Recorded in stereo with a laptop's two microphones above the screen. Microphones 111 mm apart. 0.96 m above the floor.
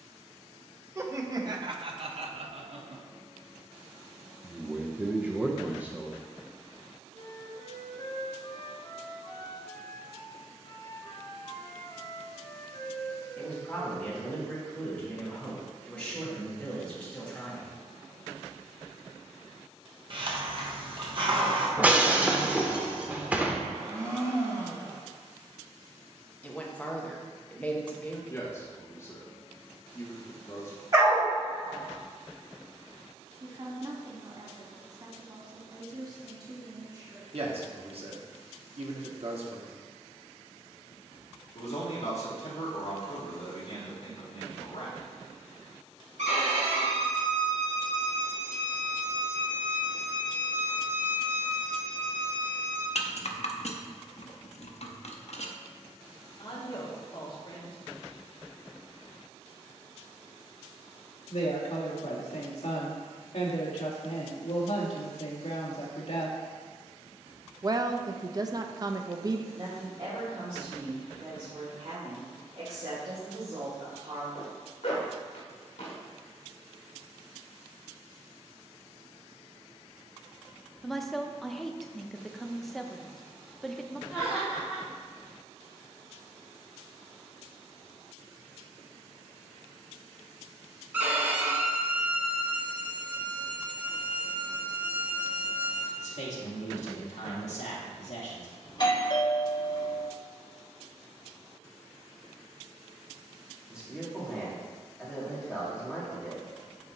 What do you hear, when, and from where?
0.9 s laughter: 20° right (ahead or behind), 1.1 m; by 3.0 s 50° right (ahead or behind), 0.9 m
4.4 s a man speaking: 15° right (ahead or behind), 0.5 m
7.1 s a flute: 35° left (ahead or behind), 2 m
13.4 s a man speaking: 10° left (ahead or behind), 1.8 m
20.1 s a hiss: 45° right (ahead or behind), 0.8 m
21.8 s breaking glass: 10° right (ahead or behind), 0.6 m
23.7 s a blender: 30° right (ahead or behind), 1.3 m
26.4 s a woman speaking: 10° left (ahead or behind), 0.8 m
28.3 s a man speaking: 20° left (ahead or behind), 1.3 m
30.9 s a dog barking: 35° right (ahead or behind), 2.5 m
33.4 s a woman speaking: 30° right (ahead or behind), 1.4 m
37.3 s a man speaking: 55° right (ahead or behind), 1.3 m
41.5 s a man speaking: 60° left (ahead or behind), 2 m
46.2 s a violin: 75° right (ahead or behind), 1.7 m
53.0 s a rattle: 65° left (ahead or behind), 0.6 m
56.4 s a man speaking: 40° left (ahead or behind), 1.4 m
61.3 s a woman speaking: 70° left (ahead or behind), 1.5 m
67.6 s a woman speaking: 30° right (ahead or behind), 0.5 m
69.5 s a woman speaking: 85° right, 2.5 m
74.3 s a zipper: 70° left (ahead or behind), 1.2 m
80.8 s a woman speaking: 5° left (ahead or behind), 0.6 m
84.1 s laughter: 5° right (ahead or behind), 2.5 m
90.9 s a violin: 15° right (ahead or behind), 0.6 m
96.0 s a man speaking: 75° left (ahead or behind), 1.4 m
98.7 s a doorbell: 40° left (ahead or behind), 0.9 m
103.7 s a man speaking: 10° right (ahead or behind), 1.9 m